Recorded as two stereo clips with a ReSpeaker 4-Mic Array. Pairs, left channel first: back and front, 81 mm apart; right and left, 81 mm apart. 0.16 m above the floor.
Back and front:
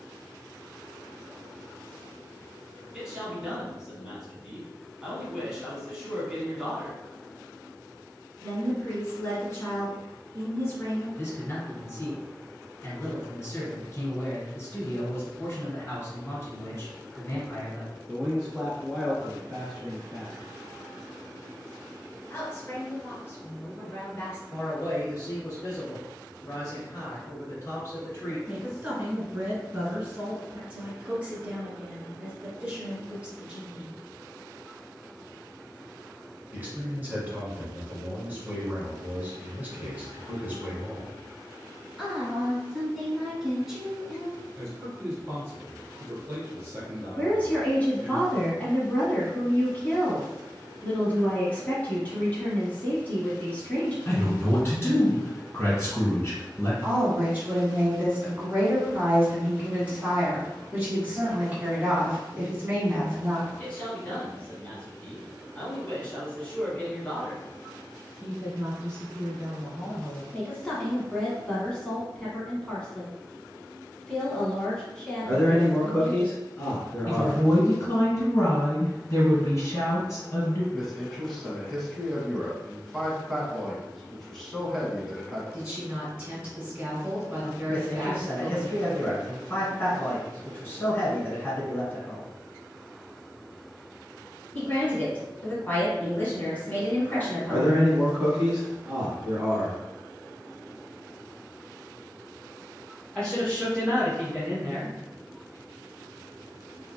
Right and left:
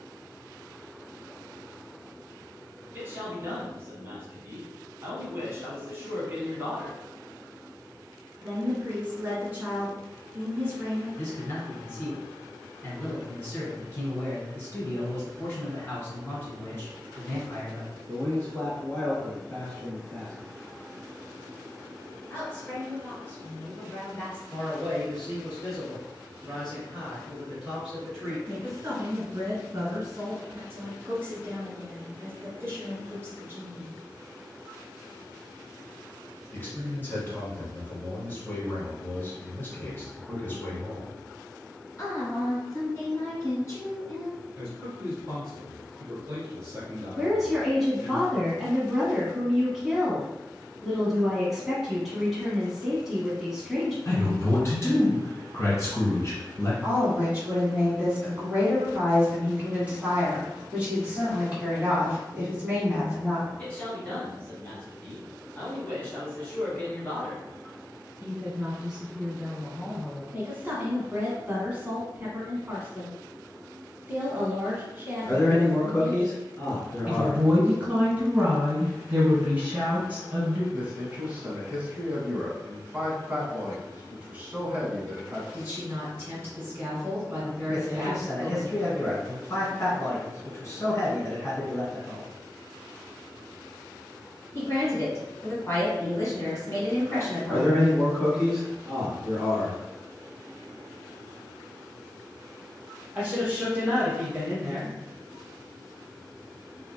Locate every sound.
2.9 s a man speaking: 75° left, 1.1 m
8.4 s a woman speaking: 145° left, 1.8 m
11.2 s a man speaking: 140° right, 1.7 m
18.1 s a man speaking: 75° right, 1.6 m
22.3 s a woman speaking: 145° right, 1.8 m
24.5 s a man speaking: 175° left, 1.7 m
28.5 s a woman speaking: 65° left, 1.9 m
30.7 s a woman speaking: 65° left, 1.2 m
36.5 s a man speaking: 50° right, 1.2 m
42.0 s a woman speaking: 85° right, 1.2 m
44.6 s a man speaking: 50° left, 1.4 m
47.2 s a woman speaking: 175° left, 1.2 m
54.0 s a man speaking: 125° right, 1.7 m
56.8 s a woman speaking: 45° left, 1.5 m
63.6 s a man speaking: 130° right, 1.6 m
68.2 s a woman speaking: 20° left, 1.8 m
70.3 s a woman speaking: 110° left, 1.1 m
75.2 s a man speaking: 115° right, 1.8 m
77.0 s a woman speaking: 160° left, 2.0 m
80.7 s a man speaking: 105° left, 1.0 m
85.5 s a woman speaking: 60° left, 1.8 m
87.7 s a man speaking: 125° right, 1.7 m
94.5 s a woman speaking: 125° right, 1.7 m
97.5 s a man speaking: 5° left, 1.2 m
103.2 s a man speaking: 125° left, 1.3 m